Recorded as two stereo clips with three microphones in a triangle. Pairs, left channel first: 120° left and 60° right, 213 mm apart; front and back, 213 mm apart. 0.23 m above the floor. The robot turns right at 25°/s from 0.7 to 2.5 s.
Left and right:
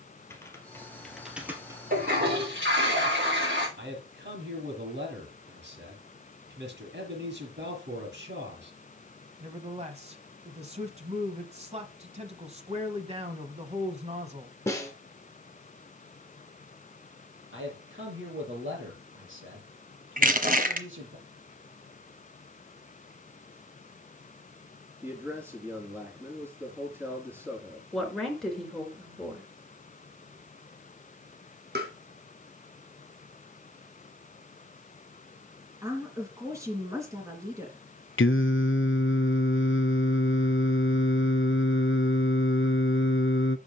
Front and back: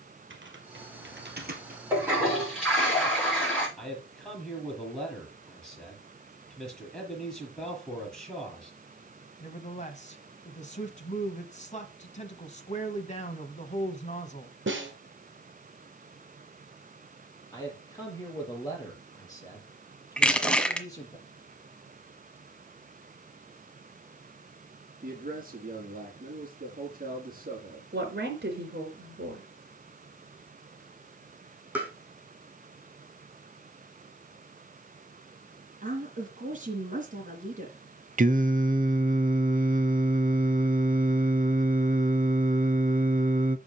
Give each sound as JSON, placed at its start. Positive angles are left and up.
{"t": 0.3, "sound": "typing on a keyboard", "azimuth_deg": -160, "distance_m": 2.0}
{"t": 1.9, "sound": "a toilet flushing", "azimuth_deg": -100, "distance_m": 5.5}
{"t": 3.8, "sound": "a man speaking", "azimuth_deg": -85, "distance_m": 6.5}
{"t": 9.4, "sound": "a man speaking", "azimuth_deg": -25, "distance_m": 1.2}
{"t": 14.7, "sound": "a snare drum", "azimuth_deg": -165, "distance_m": 2.5}
{"t": 17.5, "sound": "a man speaking", "azimuth_deg": -70, "distance_m": 5.5}
{"t": 20.2, "sound": "crushing", "azimuth_deg": -85, "distance_m": 1.3}
{"t": 25.0, "sound": "a man speaking", "azimuth_deg": -140, "distance_m": 3.5}
{"t": 27.9, "sound": "a woman speaking", "azimuth_deg": -150, "distance_m": 3.5}
{"t": 31.8, "sound": "tapping", "azimuth_deg": -100, "distance_m": 2.5}
{"t": 35.8, "sound": "a woman speaking", "azimuth_deg": -135, "distance_m": 3.5}
{"t": 38.2, "sound": "singing", "azimuth_deg": 130, "distance_m": 0.6}